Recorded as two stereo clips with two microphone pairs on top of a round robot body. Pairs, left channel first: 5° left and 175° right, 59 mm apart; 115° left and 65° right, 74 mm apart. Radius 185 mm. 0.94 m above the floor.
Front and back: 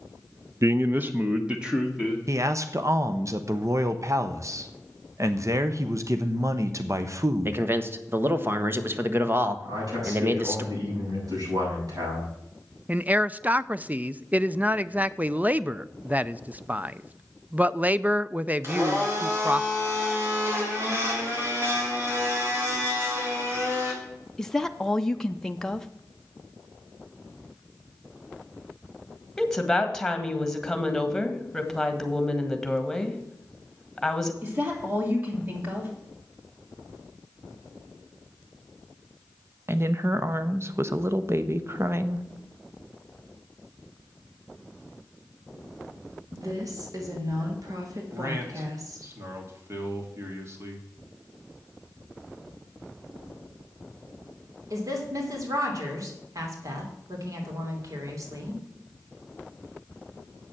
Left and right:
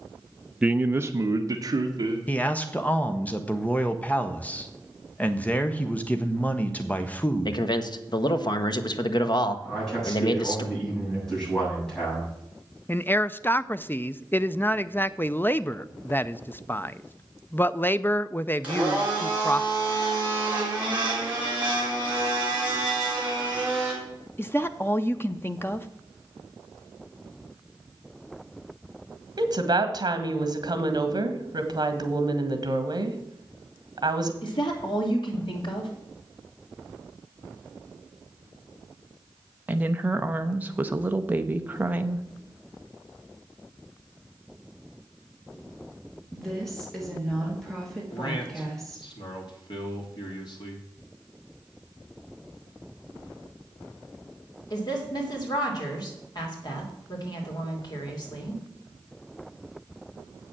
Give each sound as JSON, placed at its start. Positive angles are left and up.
{"t": 0.6, "sound": "a man speaking", "azimuth_deg": -140, "distance_m": 0.6}
{"t": 2.3, "sound": "a man speaking", "azimuth_deg": -170, "distance_m": 0.9}
{"t": 7.5, "sound": "a man speaking", "azimuth_deg": 140, "distance_m": 1.2}
{"t": 9.6, "sound": "a man speaking", "azimuth_deg": -160, "distance_m": 7.5}
{"t": 12.9, "sound": "a man speaking", "azimuth_deg": 170, "distance_m": 0.6}
{"t": 18.6, "sound": "a blender", "azimuth_deg": -135, "distance_m": 4.0}
{"t": 24.4, "sound": "a woman speaking", "azimuth_deg": 75, "distance_m": 0.8}
{"t": 29.4, "sound": "a woman speaking", "azimuth_deg": -80, "distance_m": 2.0}
{"t": 34.4, "sound": "a woman speaking", "azimuth_deg": 140, "distance_m": 2.5}
{"t": 39.7, "sound": "a woman speaking", "azimuth_deg": -130, "distance_m": 0.8}
{"t": 46.3, "sound": "a woman speaking", "azimuth_deg": -155, "distance_m": 1.8}
{"t": 48.1, "sound": "a man speaking", "azimuth_deg": 145, "distance_m": 2.5}
{"t": 54.7, "sound": "a woman speaking", "azimuth_deg": 155, "distance_m": 3.0}